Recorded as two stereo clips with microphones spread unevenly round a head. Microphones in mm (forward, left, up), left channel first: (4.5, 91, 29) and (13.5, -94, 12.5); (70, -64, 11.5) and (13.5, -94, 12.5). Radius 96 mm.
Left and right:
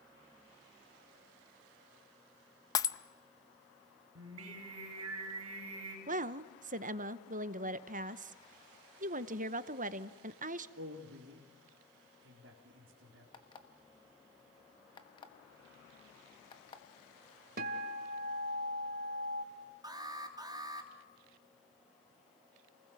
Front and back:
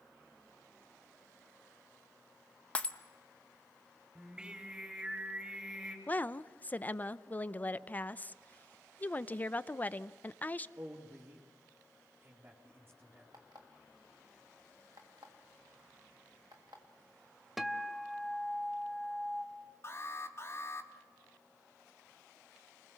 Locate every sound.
2.8 s breaking glass: 70° left, 0.6 m
4.2 s singing: 80° right, 5.5 m
6.1 s a woman speaking: 35° right, 0.8 m
10.8 s a man speaking: 105° right, 4 m
13.3 s an alarm clock: 160° left, 1.3 m
17.6 s a guitar: 65° right, 1.5 m
19.8 s an alarm: 15° right, 3 m